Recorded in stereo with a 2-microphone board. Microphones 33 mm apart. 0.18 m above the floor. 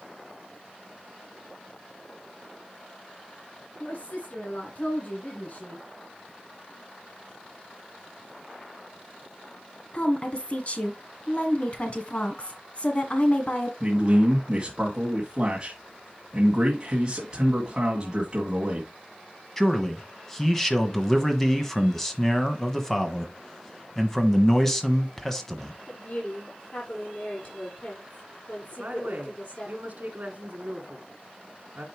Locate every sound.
3.8 s a woman speaking: 45° left (ahead or behind), 1.9 m
9.9 s a woman speaking: 40° left (ahead or behind), 1.4 m
13.8 s a man speaking: 25° right (ahead or behind), 1.7 m
19.6 s a man speaking: 10° left (ahead or behind), 1.0 m
25.9 s a woman speaking: 50° left (ahead or behind), 5 m
28.8 s a woman speaking: 50° right (ahead or behind), 1.8 m